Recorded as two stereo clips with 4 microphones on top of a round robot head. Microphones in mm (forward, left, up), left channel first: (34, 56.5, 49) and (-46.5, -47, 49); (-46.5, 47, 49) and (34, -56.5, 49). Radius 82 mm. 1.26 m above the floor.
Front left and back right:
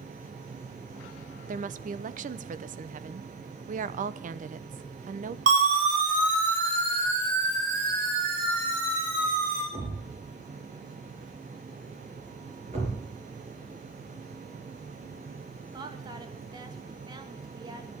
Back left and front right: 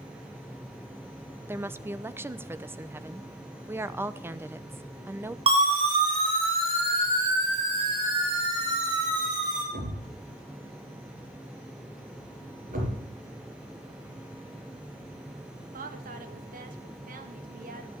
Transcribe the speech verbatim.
There must be elections for this in heaven. We are all candidates, and no...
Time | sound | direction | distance
1.5 | a woman speaking | 125° right | 0.8 m
5.5 | a siren | 100° right | 8 m
9.7 | a thud | 80° right | 4 m
15.7 | a woman speaking | 70° right | 2 m